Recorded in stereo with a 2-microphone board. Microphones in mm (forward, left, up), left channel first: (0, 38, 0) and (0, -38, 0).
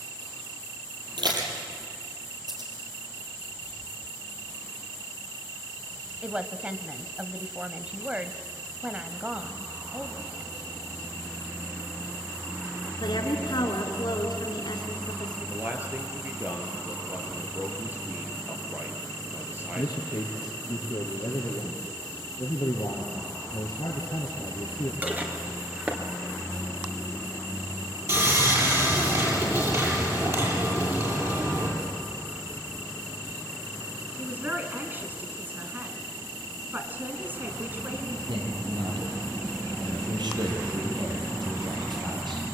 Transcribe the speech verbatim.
It was the sentiment of the before-mentioned words, when I'm gone, over. But every power flows from the essence of this. The last thing to be done was button the broken steam upright by the side. Mister Chase, you feel whatever they want. Everybody wants it. And it's hard to satisfy the appeal. He was very anxious to kiss her hand, but turned his head which way he did. Yeah, no. Straight through the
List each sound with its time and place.
1.2 s dishes clattering: 70° right (ahead or behind), 5 m
2.5 s scissors: 55° right (ahead or behind), 6 m
6.2 s a woman speaking: 15° right (ahead or behind), 1.0 m
13.0 s a woman speaking: 65° left (ahead or behind), 3.5 m
15.5 s a man speaking: 25° right (ahead or behind), 4 m
19.8 s a man speaking: 55° left (ahead or behind), 5 m
25.0 s dishes clattering: 20° right (ahead or behind), 3 m
28.1 s sawing: 35° right (ahead or behind), 7 m
34.2 s a man speaking: 25° right (ahead or behind), 3 m
38.3 s a man speaking: 70° right (ahead or behind), 7 m